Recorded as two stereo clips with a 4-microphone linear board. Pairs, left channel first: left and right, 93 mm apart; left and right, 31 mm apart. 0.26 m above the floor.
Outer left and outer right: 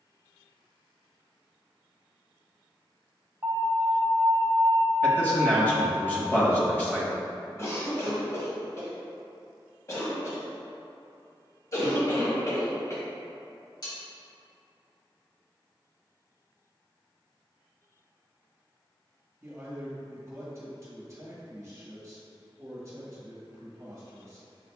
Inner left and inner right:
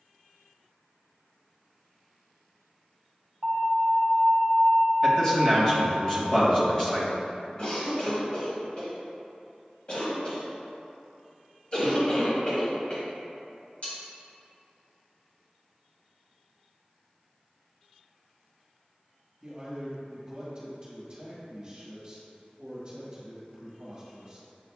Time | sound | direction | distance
3.4 | an alarm | 20° right (ahead or behind) | 1.2 m
5.0 | a man speaking | 20° left (ahead or behind) | 1.0 m
7.6 | a cough | 35° left (ahead or behind) | 1.2 m
13.8 | cutlery clinking | 50° left (ahead or behind) | 2.0 m
19.4 | a man speaking | 35° right (ahead or behind) | 1.2 m